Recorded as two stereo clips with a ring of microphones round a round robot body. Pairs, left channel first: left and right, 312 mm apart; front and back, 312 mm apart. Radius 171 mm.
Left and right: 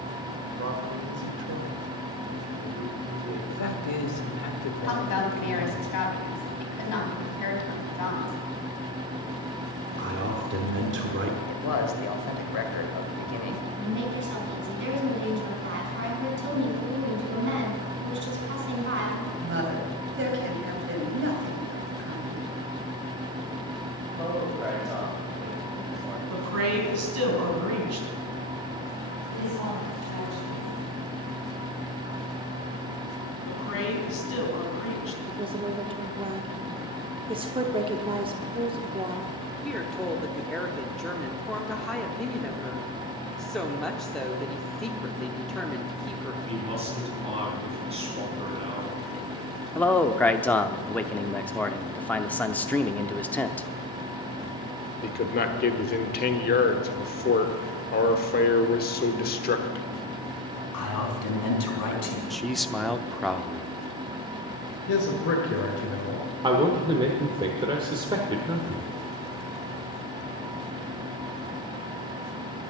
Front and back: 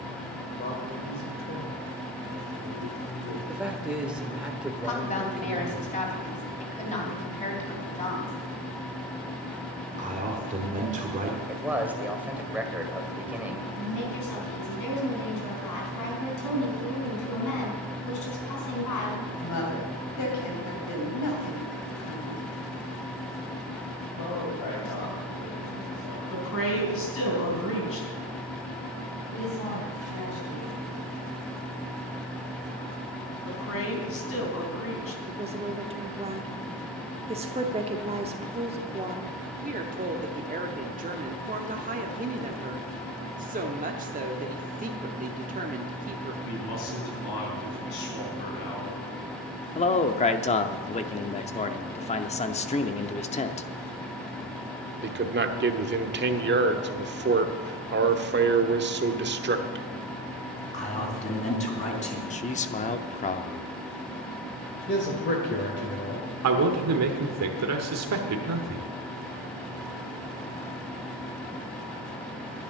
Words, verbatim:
The fact is, an active How about the volunteer nearest life. extravagance? It could not be compared to a madonna's. I often meant to write. It was the authentic record of the beginning. Make yourself easy. There is no danger of that, for I heard Tony alluding to a man who was just passing by. Mother, there can have been nothing funny. Oh, right, Tom. The prey is still overreached. It is all appears to me. The prey is still overreached. Rosalinda turned round. His foot recognized pools of water. We are told that the arrogant German formed a high opinion of her, so much so that he secretly determined to keep her. We mustn't mind if we swap her now. Hello, cried Tom, awakening the next morning to find the sun streaming into his tent. They could not get within ten yards before our fire was so destructive. I often meant to write to you. She smiled proudly. He has a brickyard, you know. I wanted to make him think that I suspected nothing.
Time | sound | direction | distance
0.6 | a man speaking | 55° right | 2.5 m
3.5 | a man speaking | 95° left | 1.3 m
4.8 | a woman speaking | 65° left | 4.5 m
10.0 | a man speaking | 125° right | 1.6 m
11.5 | a man speaking | 95° left | 2 m
13.7 | a woman speaking | 35° right | 4.5 m
19.4 | a woman speaking | 40° right | 3.5 m
24.1 | a man speaking | straight ahead | 3 m
26.3 | a woman speaking | 50° right | 3.5 m
29.3 | a woman speaking | 75° right | 3.5 m
33.5 | a woman speaking | 45° left | 3.5 m
35.3 | a woman speaking | 140° right | 1.0 m
39.6 | a woman speaking | 175° left | 1.0 m
46.4 | a man speaking | 20° right | 4 m
49.8 | a man speaking | 15° left | 0.7 m
55.0 | a man speaking | 140° left | 1.1 m
60.7 | a man speaking | 65° left | 4 m
62.3 | a man speaking | straight ahead | 0.7 m
64.9 | a man speaking | 50° left | 2 m
66.4 | a man speaking | 165° right | 1.1 m